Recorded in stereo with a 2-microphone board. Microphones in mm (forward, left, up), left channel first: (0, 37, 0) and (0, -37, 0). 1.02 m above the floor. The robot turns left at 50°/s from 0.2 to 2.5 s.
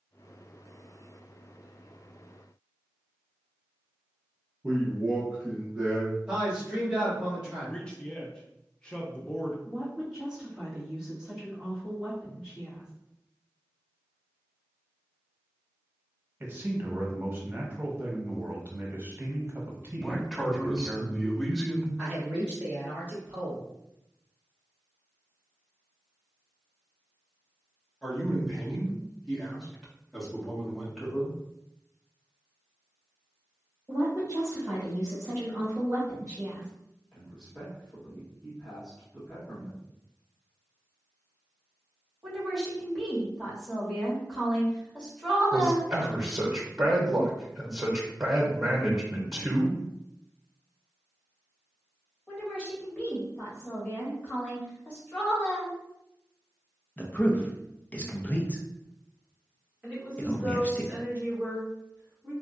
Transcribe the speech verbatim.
Where you walk in there. Tide streamed out upon the track. Reached the edge. Shoved the board. What would justify the use of such an awful weapon, she asked. It seemed to her the most natural thing in the world to make a steaming cup of tea. Like Tartarus and the Elysian. I had reached the Antarctic pole. Are you in pain? He asked, as the woman went to her. What would justify the use of such an awful weapon, she asked. And respectfully, he passed the peppermint. Wonder where she can be, thought Sylvia, calling Estrada. Was ever such bad luck and such bad management, too? Wonder where she can be, thought Sylvia, calling Estrada. The proof is complete. And it was as though energy were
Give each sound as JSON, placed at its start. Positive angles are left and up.
{"t": 4.6, "sound": "a man speaking", "side_deg": -20, "distance_m": 0.9}
{"t": 6.3, "sound": "a man speaking", "side_deg": -10, "distance_m": 1.6}
{"t": 7.6, "sound": "a man speaking", "side_deg": 15, "distance_m": 0.7}
{"t": 9.7, "sound": "a woman speaking", "side_deg": -10, "distance_m": 1.6}
{"t": 16.4, "sound": "a man speaking", "side_deg": -30, "distance_m": 0.9}
{"t": 20.0, "sound": "a man speaking", "side_deg": -5, "distance_m": 1.5}
{"t": 22.0, "sound": "a man speaking", "side_deg": -15, "distance_m": 1.7}
{"t": 28.0, "sound": "a man speaking", "side_deg": -5, "distance_m": 1.4}
{"t": 33.9, "sound": "a woman speaking", "side_deg": -35, "distance_m": 1.4}
{"t": 37.1, "sound": "a man speaking", "side_deg": 10, "distance_m": 1.2}
{"t": 42.2, "sound": "a woman speaking", "side_deg": 5, "distance_m": 1.8}
{"t": 45.5, "sound": "a man speaking", "side_deg": -30, "distance_m": 0.7}
{"t": 52.3, "sound": "a woman speaking", "side_deg": 10, "distance_m": 1.7}
{"t": 57.0, "sound": "a man speaking", "side_deg": 20, "distance_m": 0.6}
{"t": 59.8, "sound": "a woman speaking", "side_deg": -15, "distance_m": 1.6}